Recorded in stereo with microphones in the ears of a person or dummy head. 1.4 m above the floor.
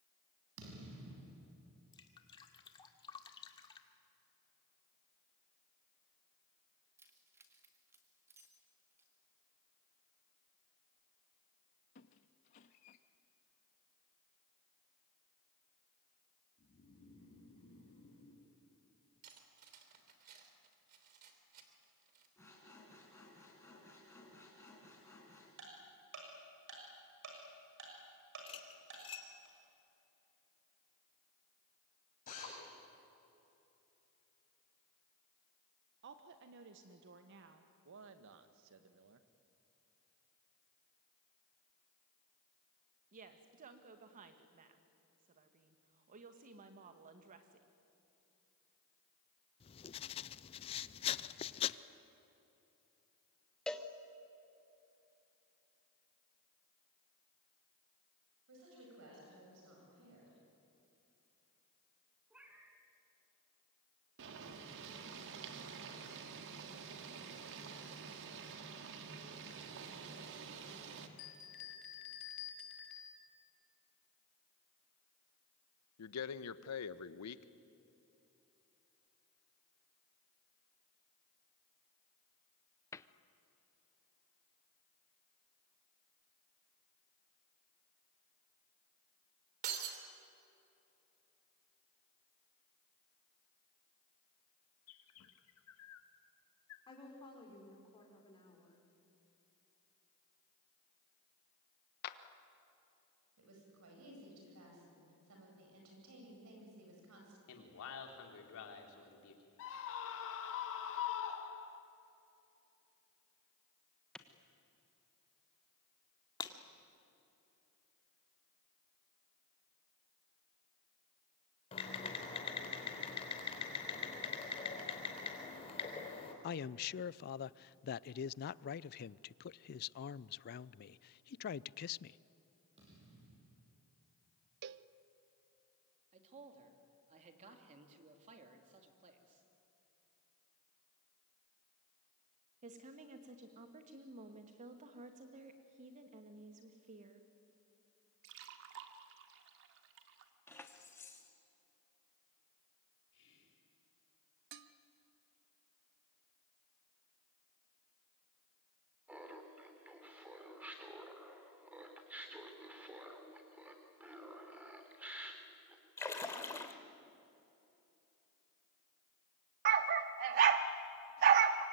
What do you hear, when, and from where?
0.6 s a thud: 75° right (ahead or behind), 6.5 m
1.9 s dripping: 25° left (ahead or behind), 1.8 m
7.0 s keys jangling: 15° right (ahead or behind), 1.8 m
11.9 s a squeak: 30° left (ahead or behind), 0.8 m
16.6 s snoring: 35° left (ahead or behind), 5.5 m
19.2 s cutlery clinking: 50° right (ahead or behind), 3 m
22.4 s sawing: 10° left (ahead or behind), 4.5 m
25.6 s ticking: 65° right (ahead or behind), 6.5 m
28.5 s cutlery clinking: 30° left (ahead or behind), 3 m
32.3 s a drill: 40° left (ahead or behind), 7 m
36.0 s a woman speaking: 60° right (ahead or behind), 1.4 m
37.9 s a man speaking: 70° right (ahead or behind), 1.7 m
43.1 s a woman speaking: 45° right (ahead or behind), 2.0 m
49.6 s writing: 30° left (ahead or behind), 0.7 m
53.7 s a cowbell: 5° left (ahead or behind), 1.3 m
58.5 s a woman speaking: 80° right, 8 m
62.3 s a cat meowing: 10° right (ahead or behind), 3 m
64.2 s boiling: 65° right (ahead or behind), 2.5 m
71.2 s a bell: 35° left (ahead or behind), 1.4 m
76.0 s a man speaking: 75° left (ahead or behind), 1.0 m
82.9 s a cupboard door: 15° left (ahead or behind), 0.6 m
89.6 s breaking glass: 45° right (ahead or behind), 3 m
94.9 s a bird: 70° left (ahead or behind), 1.5 m
96.9 s a woman speaking: 25° left (ahead or behind), 5 m
102.0 s a clap: 55° left (ahead or behind), 1.2 m
103.4 s a woman speaking: 80° right, 9 m
107.5 s a man speaking: 70° left (ahead or behind), 3.5 m
109.6 s a scream: 75° left (ahead or behind), 1.2 m
114.2 s a clap: centre (ahead or behind), 1.4 m
116.4 s breaking glass: 20° left (ahead or behind), 1.6 m
121.7 s typing on a keyboard: 30° left (ahead or behind), 3.5 m
126.4 s a man speaking: 50° left (ahead or behind), 0.5 m
132.8 s a thud: 35° right (ahead or behind), 9 m
134.6 s a cowbell: 55° right (ahead or behind), 0.7 m
136.1 s a man speaking: 35° right (ahead or behind), 3 m
142.6 s a woman speaking: 40° right (ahead or behind), 2 m
148.2 s a splash: 65° right (ahead or behind), 1.7 m
150.5 s keys jangling: 5° left (ahead or behind), 1.4 m
153.1 s whispering: 70° left (ahead or behind), 6 m
154.5 s dishes clattering: 55° right (ahead or behind), 1.1 m
159.1 s laughter: 10° right (ahead or behind), 3.5 m
166.0 s a splash: 15° left (ahead or behind), 2.0 m
169.7 s a dog barking: 40° right (ahead or behind), 1.0 m